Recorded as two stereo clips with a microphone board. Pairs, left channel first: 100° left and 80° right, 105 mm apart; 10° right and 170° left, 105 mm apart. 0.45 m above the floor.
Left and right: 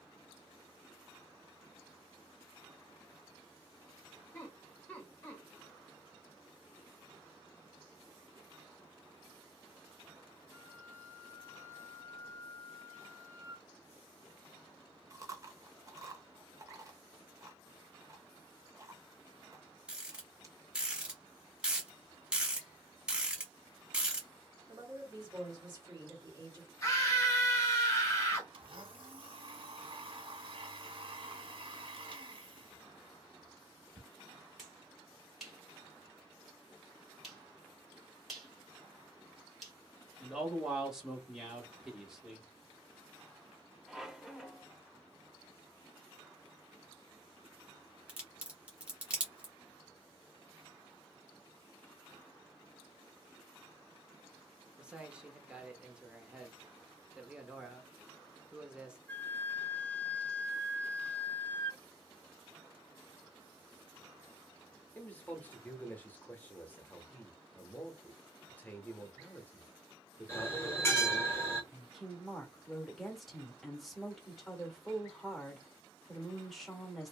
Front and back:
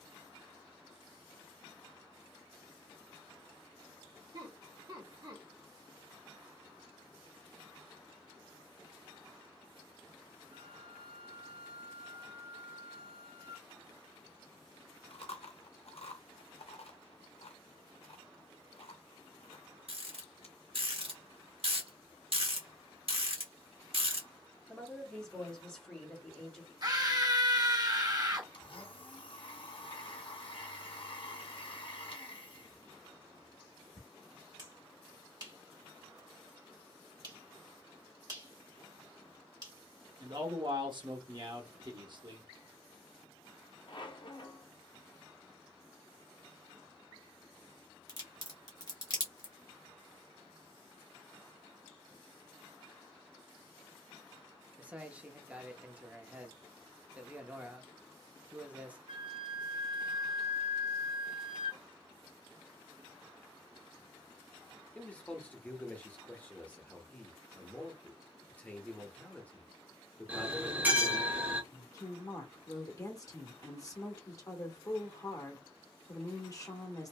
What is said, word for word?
The mother of these boys was freed at the age of... And all the while Smoke meowed hideously. Besides, she had got it into her head that Leonora, who was this? In response to Gilgamesh's question as to how he, a mortal, attained immortality, the battle King Mark rode against him and smote each other full hard, for the moon shone as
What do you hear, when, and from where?
4.3 s laughter: 160° left, 1.6 m
10.5 s a flute: 165° left, 1.1 m
15.1 s chewing: 20° right, 0.7 m
19.9 s a rattle: 160° right, 1.1 m
24.7 s a woman speaking: 85° right, 1.4 m
26.8 s a scream: 140° left, 1.0 m
28.5 s a blender: 45° right, 0.8 m
34.6 s a finger snap: 170° right, 1.6 m
40.2 s a man speaking: 165° right, 1.2 m
43.9 s a squeak: 5° left, 0.6 m
48.1 s a crack: 10° right, 1.4 m
54.8 s a man speaking: 140° right, 0.7 m
59.1 s a flute: 175° left, 1.6 m
65.0 s a man speaking: 50° left, 0.8 m
70.3 s a bell: 115° left, 0.8 m
71.7 s a woman speaking: 15° left, 1.0 m